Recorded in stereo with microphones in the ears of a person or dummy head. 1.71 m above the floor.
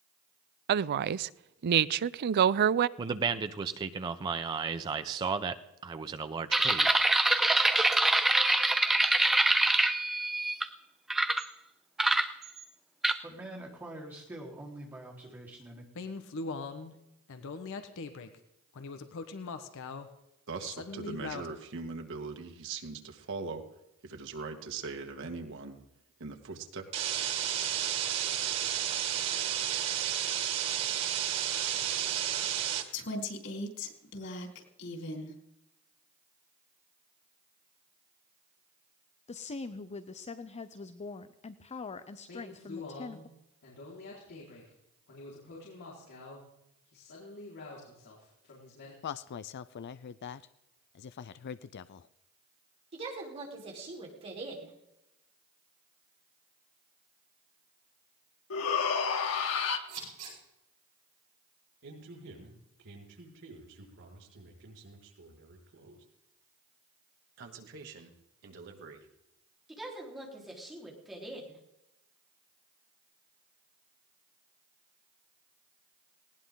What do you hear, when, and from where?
0.7 s a woman speaking: 60° right (ahead or behind), 0.7 m
3.0 s a man speaking: 25° right (ahead or behind), 1.1 m
6.5 s typing on a keyboard: 5° right (ahead or behind), 0.7 m
13.2 s a man speaking: 15° right (ahead or behind), 4.5 m
15.9 s a man speaking: 70° left (ahead or behind), 1.4 m
20.5 s a man speaking: 75° right (ahead or behind), 2.5 m
26.9 s a hiss: 40° right (ahead or behind), 2.5 m
32.9 s a woman speaking: 65° left (ahead or behind), 4 m
39.3 s a woman speaking: 30° left (ahead or behind), 0.7 m
42.3 s a man speaking: 65° left (ahead or behind), 5 m
49.0 s a woman speaking: 55° left (ahead or behind), 0.6 m
52.9 s a woman speaking: 40° right (ahead or behind), 5 m
58.5 s a shout: 75° left (ahead or behind), 3 m
59.9 s scissors: 50° right (ahead or behind), 9.5 m
61.8 s a man speaking: 70° right (ahead or behind), 5.5 m
67.4 s a man speaking: 70° right (ahead or behind), 3 m
69.7 s a woman speaking: 10° right (ahead or behind), 4.5 m